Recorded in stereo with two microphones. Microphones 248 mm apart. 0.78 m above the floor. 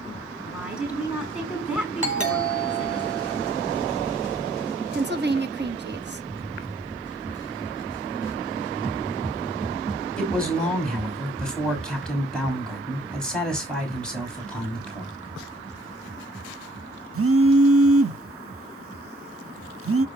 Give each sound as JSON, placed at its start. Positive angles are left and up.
{"t": 0.4, "sound": "a woman speaking", "side_deg": -5, "distance_m": 6.5}
{"t": 2.0, "sound": "a doorbell", "side_deg": -30, "distance_m": 4.0}
{"t": 4.9, "sound": "a woman speaking", "side_deg": -45, "distance_m": 1.2}
{"t": 10.2, "sound": "a man speaking", "side_deg": 5, "distance_m": 6.0}
{"t": 17.1, "sound": "a phone buzzing", "side_deg": -60, "distance_m": 0.8}